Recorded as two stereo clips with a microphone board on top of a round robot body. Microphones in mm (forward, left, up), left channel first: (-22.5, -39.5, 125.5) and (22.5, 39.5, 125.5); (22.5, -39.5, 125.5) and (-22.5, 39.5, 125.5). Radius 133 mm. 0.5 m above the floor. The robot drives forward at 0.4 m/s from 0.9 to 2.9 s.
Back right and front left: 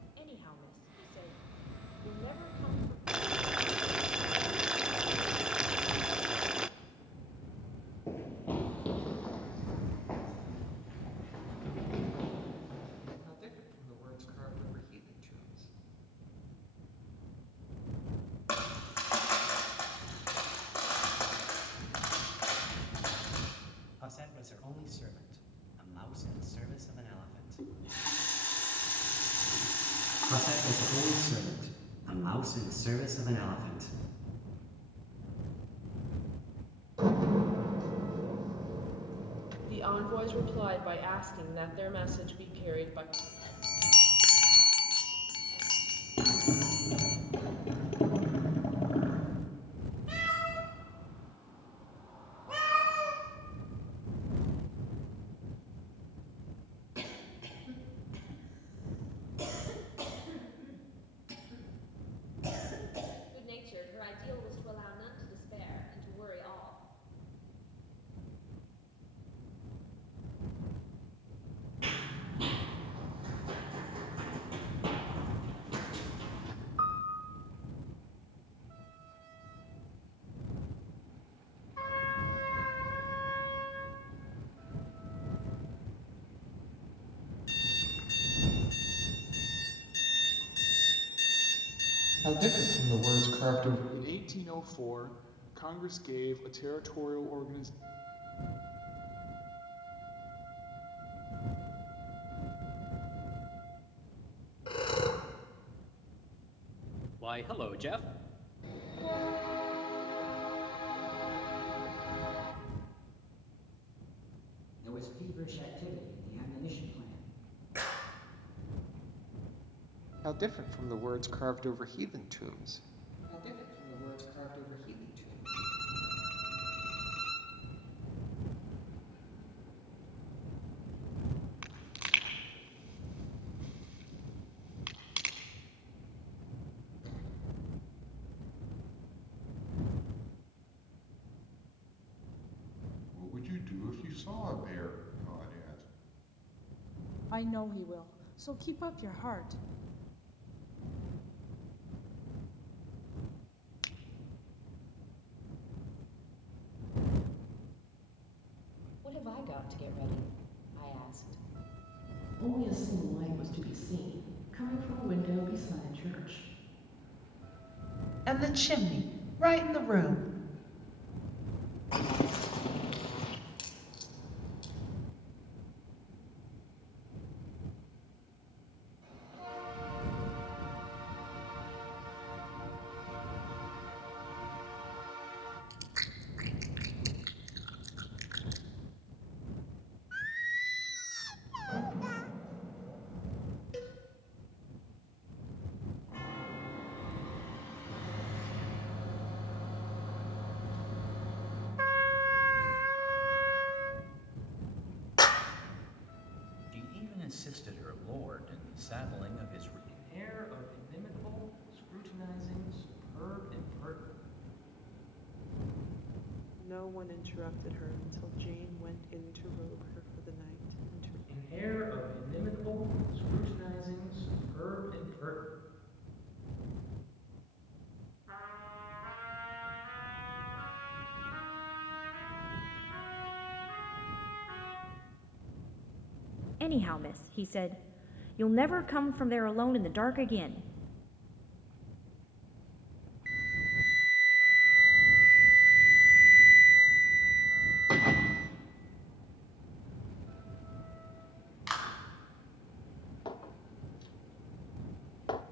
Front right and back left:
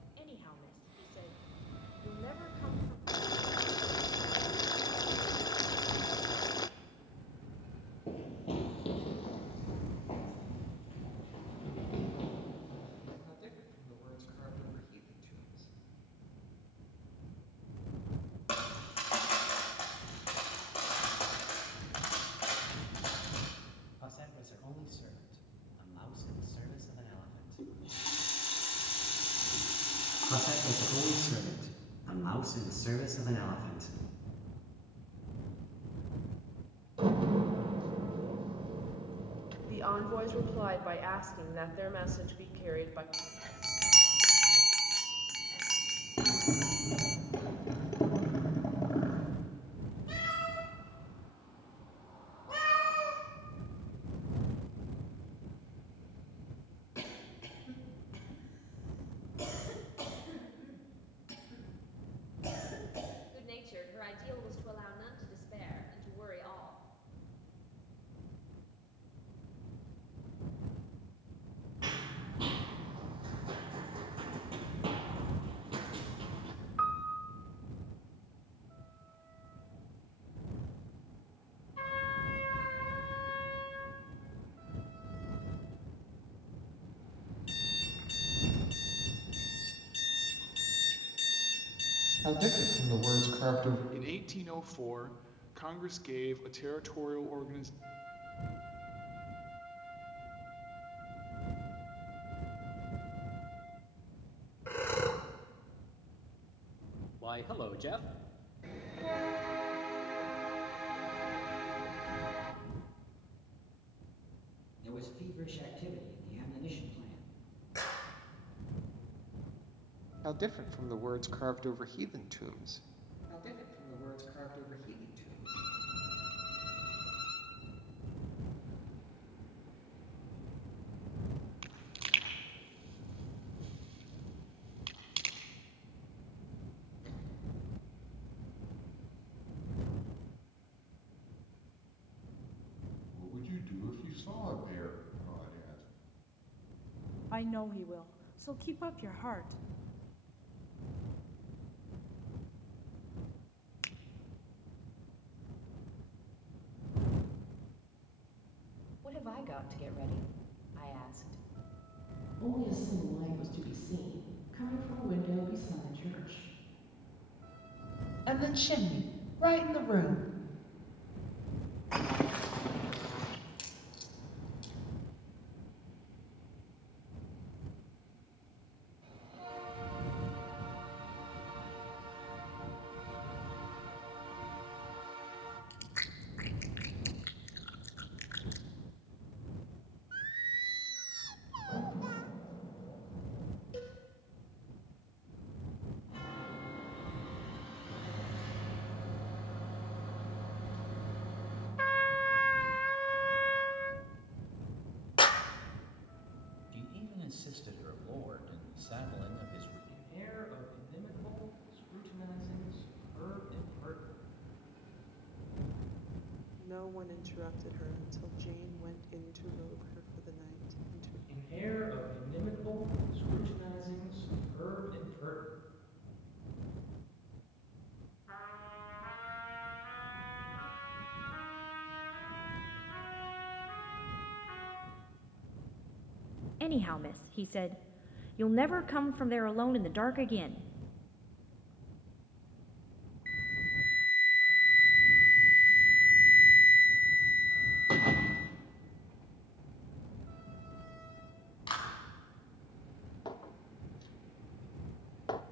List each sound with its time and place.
0.2 s a woman speaking: 90° right, 2.5 m; by 3.0 s 110° right, 2.5 m
3.1 s boiling: 20° right, 0.7 m
8.1 s running footsteps: 60° right, 0.5 m; by 13.2 s 40° right, 4 m
13.2 s a man speaking: 25° right, 7.5 m
18.5 s a dropped coin: 55° right, 6.5 m
24.0 s a man speaking: 30° right, 4 m
27.6 s a running tap: 50° right, 3 m
30.3 s a man speaking: straight ahead, 7 m
37.0 s a door slam: 100° left, 2 m
39.7 s a woman speaking: 60° left, 2.5 m
43.1 s a chime: 155° right, 0.5 m
46.2 s a thud: 105° right, 7 m
50.1 s a cat meowing: 20° right, 7.5 m
57.0 s a cough: straight ahead, 8 m
63.3 s a woman speaking: 105° right, 3 m
71.8 s running footsteps: 75° left, 0.6 m; by 76.5 s 90° left, 3.5 m
76.8 s a piano: 35° left, 1.8 m
81.8 s a trumpet: 70° right, 4 m
87.5 s an alarm clock: 70° right, 4.5 m
92.2 s a man speaking: 80° left, 4 m
93.9 s a man speaking: 150° right, 1.6 m
97.8 s a flute: 35° left, 0.9 m
104.7 s breathing: 125° right, 2.5 m
107.2 s a man speaking: 35° right, 1.8 m
108.6 s a bell: 155° right, 2 m
114.8 s a man speaking: 60° right, 8 m
117.8 s a clap: 5° right, 7 m
120.2 s a man speaking: 90° left, 1.3 m
123.3 s a man speaking: 105° right, 7.5 m
125.5 s a violin: 35° right, 3 m
131.6 s a pop: 130° left, 3.5 m
137.0 s an explosion: 80° right, 7.5 m
143.1 s a man speaking: 35° right, 4.5 m
147.3 s a woman speaking: 110° right, 1.2 m
153.8 s a finger snap: 110° right, 0.6 m
159.0 s a woman speaking: 130° right, 3 m
162.4 s a woman speaking: 20° right, 7 m
168.3 s a woman speaking: 30° right, 3 m
171.9 s footsteps: 145° right, 2 m; by 173.4 s 115° right, 2.5 m
173.5 s a crack: 90° right, 2.5 m
179.0 s a bell: 95° left, 3.5 m
185.7 s chewing: 5° left, 0.9 m
190.1 s singing: 150° left, 0.6 m
191.7 s a door slam: 25° right, 2 m
193.7 s a cowbell: 30° right, 5 m
196.1 s a chime: 55° right, 6 m
197.9 s a microwave: 85° right, 8.5 m
201.8 s a trumpet: 10° left, 1.0 m
205.2 s a clap: 80° right, 1.3 m
206.7 s a man speaking: 140° left, 3.5 m
209.9 s a man speaking: 30° right, 5.5 m
216.6 s a woman speaking: 175° left, 1.6 m
221.3 s a man speaking: 45° right, 10 m
228.3 s a trumpet: 5° left, 7 m
236.6 s a woman speaking: 95° right, 0.9 m
243.3 s a flute: 15° right, 1.2 m
247.9 s a thud: 95° left, 4 m
251.7 s a clap: 30° right, 4.5 m
253.2 s a clink: 95° right, 0.8 m